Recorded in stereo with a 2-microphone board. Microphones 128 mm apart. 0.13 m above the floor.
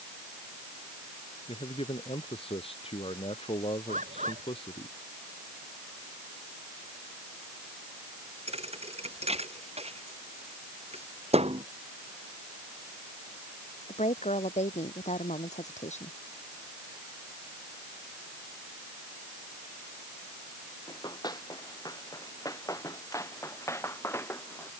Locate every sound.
1.5 s a man speaking: 45° left (ahead or behind)
3.9 s a bird: 75° right (ahead or behind)
8.5 s a thud: 55° right (ahead or behind)
13.9 s a woman speaking: 65° left (ahead or behind)
20.9 s running footsteps: 30° left (ahead or behind); by 24.7 s 20° left (ahead or behind)